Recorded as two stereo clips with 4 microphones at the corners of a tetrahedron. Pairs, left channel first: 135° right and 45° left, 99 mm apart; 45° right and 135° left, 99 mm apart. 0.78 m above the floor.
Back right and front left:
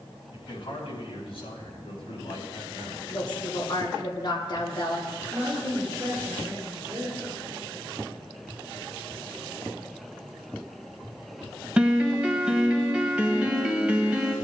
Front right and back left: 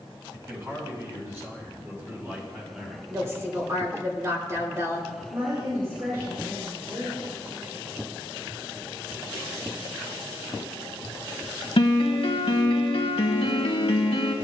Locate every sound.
0.3 s a man speaking: 165° right, 5 m; by 3.0 s 150° right, 4 m
3.1 s a woman speaking: 170° right, 2.5 m
5.3 s a woman speaking: 90° left, 5 m
11.8 s a piano: 35° right, 1.3 m